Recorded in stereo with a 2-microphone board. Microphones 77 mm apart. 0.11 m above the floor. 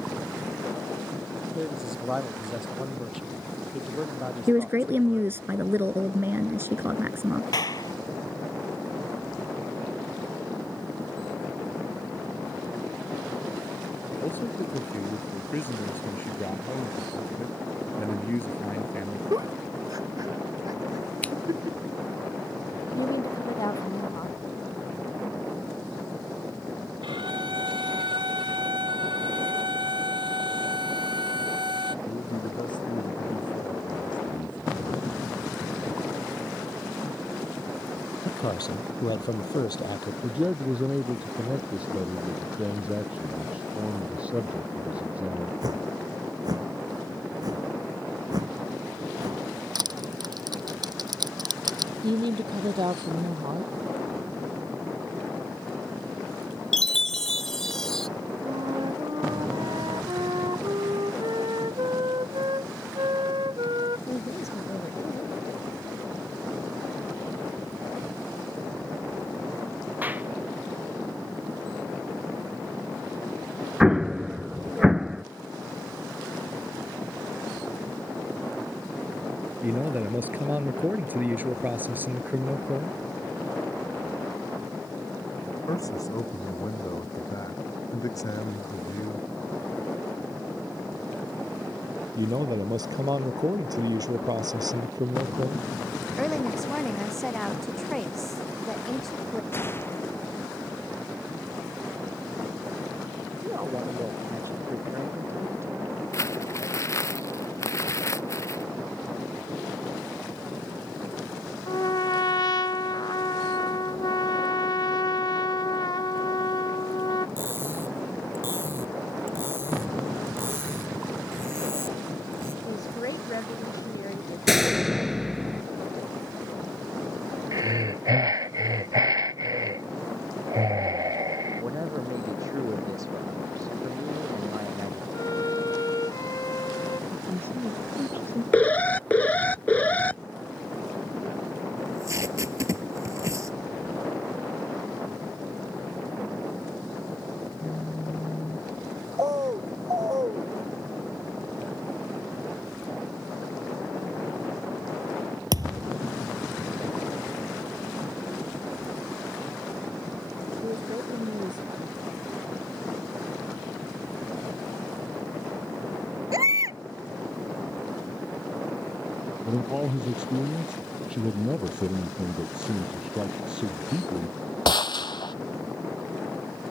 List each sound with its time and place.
1.6 s a man speaking: 5° right (ahead or behind)
4.5 s a woman speaking: 30° right (ahead or behind)
7.5 s a clap: 55° left (ahead or behind)
14.1 s a man speaking: 25° left (ahead or behind)
19.3 s a giggle: 50° right (ahead or behind)
21.2 s scissors: 15° left (ahead or behind)
22.9 s a woman speaking: 45° left (ahead or behind)
27.0 s a violin: 80° right
32.0 s a man speaking: 75° left (ahead or behind)
38.2 s a man speaking: 60° left (ahead or behind)
40.2 s a man speaking: 15° right (ahead or behind)
45.6 s a whoosh: 55° right (ahead or behind)
49.8 s crushing: 60° right (ahead or behind)
52.0 s a woman speaking: 70° right (ahead or behind)
56.7 s a chime: 5° left (ahead or behind)
58.4 s a flute: 80° right
64.1 s a woman speaking: 40° left (ahead or behind)
70.0 s a clap: 20° right (ahead or behind)
73.8 s an explosion: 10° right (ahead or behind)
79.6 s a man speaking: 25° right (ahead or behind)
85.7 s a man speaking: 50° left (ahead or behind)
92.2 s a man speaking: 55° right (ahead or behind)
96.2 s a woman speaking: 5° left (ahead or behind)
99.5 s a gunshot: 30° left (ahead or behind)
103.4 s a man speaking: 35° right (ahead or behind)
106.1 s crumpling: 40° left (ahead or behind)
111.7 s a trumpet: 60° left (ahead or behind)
117.4 s cutlery clinking: 30° right (ahead or behind)
122.7 s a woman speaking: 50° left (ahead or behind)
124.5 s a door slam: 5° right (ahead or behind)
127.5 s breathing: 55° right (ahead or behind)
131.6 s a man speaking: 45° right (ahead or behind)
135.1 s a violin: 50° left (ahead or behind)
137.1 s a woman speaking: 30° right (ahead or behind)
138.5 s an alarm: 20° left (ahead or behind)
141.8 s tape being pulled: 40° right (ahead or behind)
147.4 s a phone buzzing: 20° left (ahead or behind)
149.2 s a bird: 50° right (ahead or behind)
155.5 s a thud: 55° right (ahead or behind)
160.6 s a woman speaking: 65° right (ahead or behind)
166.3 s a baby crying: 50° right (ahead or behind)
169.4 s a man speaking: 10° right (ahead or behind)
174.7 s a gunshot: 70° left (ahead or behind)